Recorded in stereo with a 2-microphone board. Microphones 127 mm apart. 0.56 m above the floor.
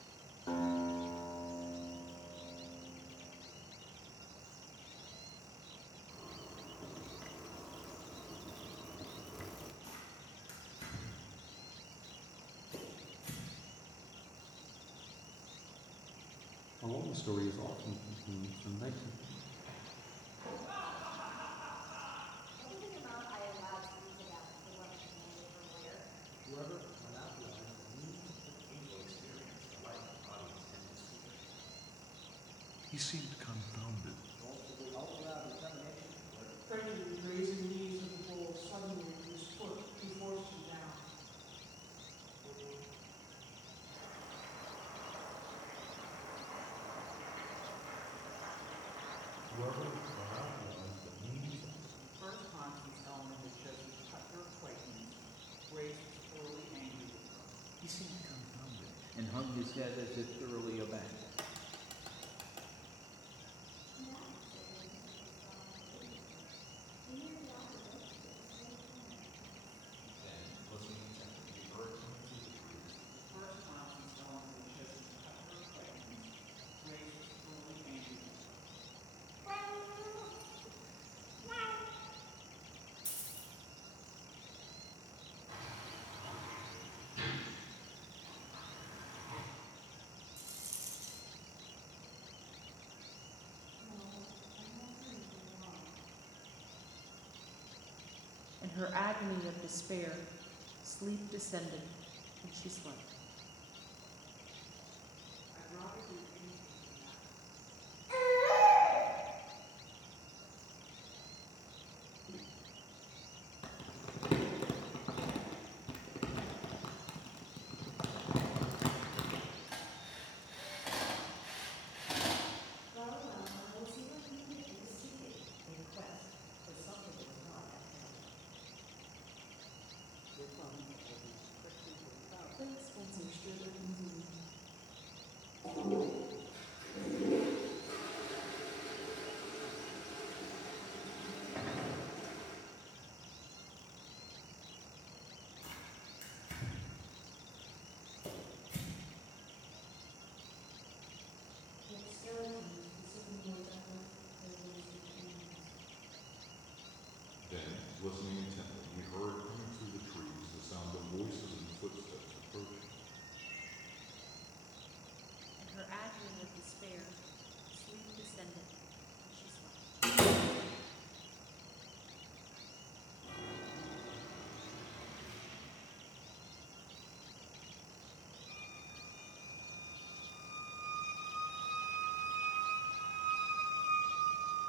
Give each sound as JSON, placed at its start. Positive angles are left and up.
{"t": 0.5, "sound": "a guitar", "side_deg": 45, "distance_m": 1.4}
{"t": 6.1, "sound": "a zipper", "side_deg": 0, "distance_m": 0.5}
{"t": 9.8, "sound": "tearing paper", "side_deg": 60, "distance_m": 2.0}
{"t": 16.8, "sound": "a man speaking", "side_deg": 35, "distance_m": 0.9}
{"t": 19.2, "sound": "a zipper", "side_deg": -70, "distance_m": 4.5}
{"t": 20.6, "sound": "laughter", "side_deg": -30, "distance_m": 3.0}
{"t": 22.6, "sound": "a woman speaking", "side_deg": 25, "distance_m": 1.9}
{"t": 26.4, "sound": "a man speaking", "side_deg": 30, "distance_m": 1.3}
{"t": 28.7, "sound": "a man speaking", "side_deg": -5, "distance_m": 2.5}
{"t": 32.9, "sound": "a man speaking", "side_deg": 0, "distance_m": 0.6}
{"t": 34.4, "sound": "a man speaking", "side_deg": -10, "distance_m": 1.3}
{"t": 36.7, "sound": "a woman speaking", "side_deg": -60, "distance_m": 3.5}
{"t": 42.4, "sound": "a piano", "side_deg": -65, "distance_m": 3.0}
{"t": 43.9, "sound": "boiling", "side_deg": -60, "distance_m": 3.5}
{"t": 49.5, "sound": "a man speaking", "side_deg": -70, "distance_m": 1.7}
{"t": 52.0, "sound": "a woman speaking", "side_deg": -25, "distance_m": 1.4}
{"t": 57.8, "sound": "a man speaking", "side_deg": -25, "distance_m": 0.9}
{"t": 61.2, "sound": "a crack", "side_deg": -40, "distance_m": 0.6}
{"t": 64.0, "sound": "a woman speaking", "side_deg": 55, "distance_m": 4.0}
{"t": 70.2, "sound": "a man speaking", "side_deg": 65, "distance_m": 2.0}
{"t": 73.1, "sound": "a woman speaking", "side_deg": -75, "distance_m": 3.5}
{"t": 79.5, "sound": "a cat meowing", "side_deg": -10, "distance_m": 1.1}
{"t": 83.0, "sound": "a dropped coin", "side_deg": 35, "distance_m": 1.7}
{"t": 85.5, "sound": "a sliding door", "side_deg": -80, "distance_m": 4.0}
{"t": 90.4, "sound": "a rattle", "side_deg": -25, "distance_m": 0.6}
{"t": 93.8, "sound": "a woman speaking", "side_deg": -60, "distance_m": 4.0}
{"t": 98.6, "sound": "a woman speaking", "side_deg": -25, "distance_m": 0.6}
{"t": 105.5, "sound": "a woman speaking", "side_deg": 25, "distance_m": 3.0}
{"t": 108.1, "sound": "a baby crying", "side_deg": 50, "distance_m": 3.5}
{"t": 112.3, "sound": "tapping", "side_deg": 25, "distance_m": 0.6}
{"t": 113.6, "sound": "crumpling", "side_deg": 45, "distance_m": 0.9}
{"t": 119.7, "sound": "a drill", "side_deg": 5, "distance_m": 2.5}
{"t": 122.9, "sound": "a woman speaking", "side_deg": 55, "distance_m": 3.5}
{"t": 124.7, "sound": "a man speaking", "side_deg": 15, "distance_m": 3.0}
{"t": 130.4, "sound": "a man speaking", "side_deg": 50, "distance_m": 1.2}
{"t": 132.6, "sound": "a woman speaking", "side_deg": -50, "distance_m": 1.4}
{"t": 135.6, "sound": "a toilet flushing", "side_deg": 40, "distance_m": 3.5}
{"t": 141.6, "sound": "a gunshot", "side_deg": -15, "distance_m": 1.2}
{"t": 145.6, "sound": "tearing paper", "side_deg": 75, "distance_m": 1.9}
{"t": 151.9, "sound": "a woman speaking", "side_deg": 40, "distance_m": 2.0}
{"t": 157.4, "sound": "a man speaking", "side_deg": 45, "distance_m": 1.0}
{"t": 163.0, "sound": "a bird", "side_deg": 60, "distance_m": 2.5}
{"t": 165.6, "sound": "a woman speaking", "side_deg": 5, "distance_m": 0.9}
{"t": 170.0, "sound": "a door slam", "side_deg": 20, "distance_m": 1.7}
{"t": 173.2, "sound": "a chime", "side_deg": 80, "distance_m": 4.0}
{"t": 178.5, "sound": "a flute", "side_deg": 80, "distance_m": 4.0}